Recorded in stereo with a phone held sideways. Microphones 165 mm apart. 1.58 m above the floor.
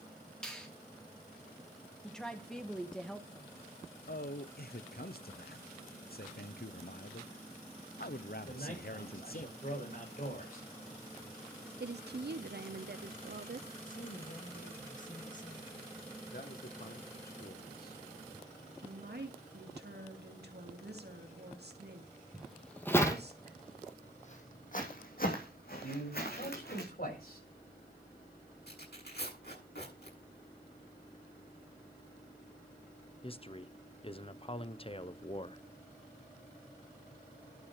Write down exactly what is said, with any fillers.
He tried feebly to help them. Oh, if it comes to that, said Vancouver mildly, I would rather see Harrington Silk growing outdoors. It is to you that I am indebted for all this. That was the time. You might be turned into a lizard or a snake. You punched him twice. History is an appalling tale of war.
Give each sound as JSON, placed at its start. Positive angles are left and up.
{"t": 0.4, "sound": "a finger snap", "side_deg": 5, "distance_m": 2.5}
{"t": 2.0, "sound": "a woman speaking", "side_deg": 5, "distance_m": 1.5}
{"t": 4.1, "sound": "a man speaking", "side_deg": 65, "distance_m": 0.8}
{"t": 8.5, "sound": "a man speaking", "side_deg": 60, "distance_m": 7.0}
{"t": 11.8, "sound": "a woman speaking", "side_deg": -80, "distance_m": 0.5}
{"t": 13.8, "sound": "a woman speaking", "side_deg": 50, "distance_m": 2.0}
{"t": 16.3, "sound": "a man speaking", "side_deg": 70, "distance_m": 1.0}
{"t": 18.8, "sound": "a woman speaking", "side_deg": -85, "distance_m": 2.5}
{"t": 22.3, "sound": "footsteps", "side_deg": -5, "distance_m": 2.0}
{"t": 25.8, "sound": "a man speaking", "side_deg": 65, "distance_m": 7.0}
{"t": 28.7, "sound": "tearing paper", "side_deg": 80, "distance_m": 8.0}
{"t": 33.2, "sound": "a man speaking", "side_deg": 35, "distance_m": 0.6}